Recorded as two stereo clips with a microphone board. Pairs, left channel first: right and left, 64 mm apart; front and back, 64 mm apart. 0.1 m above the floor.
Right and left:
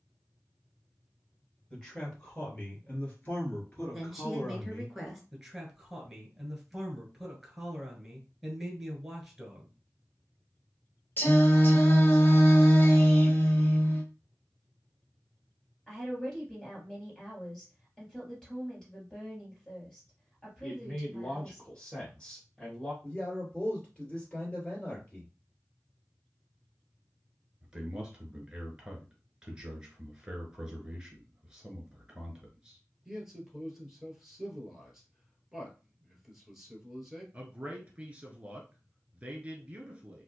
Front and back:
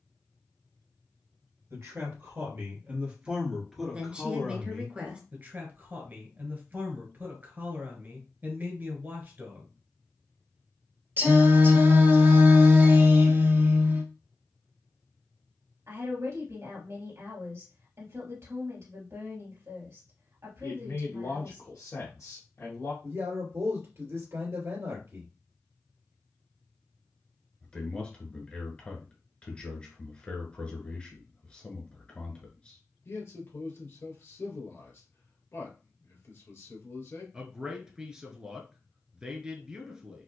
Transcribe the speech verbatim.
The trap caught me, and the farmer put a Then she had collar made on her me. request. The trap caught me, and the farmer put a collar on me and made me a watchdog. Time. I had already been out many hours and felt the torment of a burning thirst, a It prelude to made my ice. logical sense, and lo- We are opposed to this kind of anarchy. They must have been airtight, to judge from the fair preservation of some of their contents. He had supposed himself civilized, but if this was civilization, a great piece of luck, they did beautifully.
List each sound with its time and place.
1.7 s a man speaking: 170° right, 2.5 m; by 4.9 s 45° right, 1.8 m
3.9 s a woman speaking: 170° left, 1.1 m
5.3 s a man speaking: 175° left, 1.5 m
11.2 s singing: 140° right, 2 m
15.9 s a woman speaking: 170° right, 2.5 m
20.6 s a man speaking: 20° right, 2 m
23.0 s a man speaking: 155° right, 2.5 m
27.6 s a man speaking: 30° left, 1.3 m
33.0 s a man speaking: 5° left, 1.6 m
37.3 s a man speaking: 120° left, 1.1 m